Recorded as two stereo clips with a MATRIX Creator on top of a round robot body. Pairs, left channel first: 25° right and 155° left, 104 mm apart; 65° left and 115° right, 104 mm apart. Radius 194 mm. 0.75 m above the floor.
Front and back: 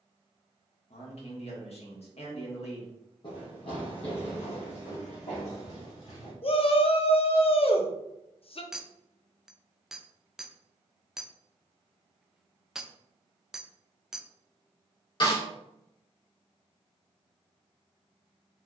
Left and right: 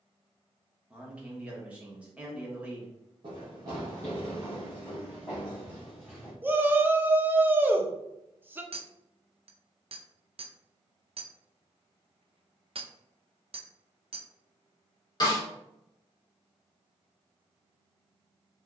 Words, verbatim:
On came the other machines. Andy in the lead. Woo! So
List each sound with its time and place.
0.9 s a man speaking: 35° right, 1.8 m
3.2 s running footsteps: 70° right, 1.4 m; by 6.3 s 35° right, 2.5 m
6.4 s a shout: 40° right, 0.8 m
8.7 s a clink: 115° right, 0.6 m
15.2 s a snare drum: 20° left, 2 m